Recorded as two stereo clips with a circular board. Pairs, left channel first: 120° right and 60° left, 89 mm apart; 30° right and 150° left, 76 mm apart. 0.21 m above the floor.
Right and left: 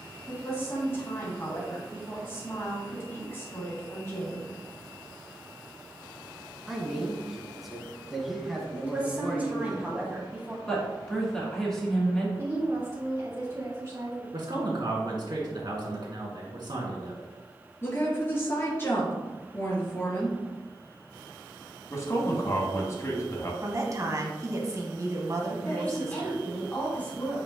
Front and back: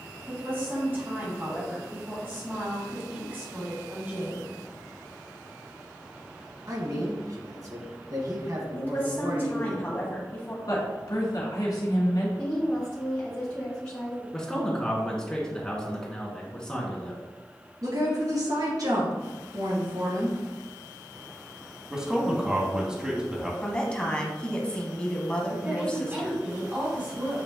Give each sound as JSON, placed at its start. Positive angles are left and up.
{"t": 0.3, "sound": "a woman speaking", "azimuth_deg": -165, "distance_m": 1.7}
{"t": 6.7, "sound": "a man speaking", "azimuth_deg": 150, "distance_m": 1.6}
{"t": 8.8, "sound": "a woman speaking", "azimuth_deg": 5, "distance_m": 1.5}
{"t": 10.7, "sound": "a woman speaking", "azimuth_deg": -40, "distance_m": 1.9}
{"t": 12.4, "sound": "a woman speaking", "azimuth_deg": 30, "distance_m": 1.8}
{"t": 14.3, "sound": "a man speaking", "azimuth_deg": 50, "distance_m": 2.0}
{"t": 17.8, "sound": "a woman speaking", "azimuth_deg": 180, "distance_m": 3.0}
{"t": 21.9, "sound": "a man speaking", "azimuth_deg": -135, "distance_m": 1.6}
{"t": 23.6, "sound": "a woman speaking", "azimuth_deg": 40, "distance_m": 1.3}
{"t": 25.6, "sound": "a woman speaking", "azimuth_deg": -170, "distance_m": 1.8}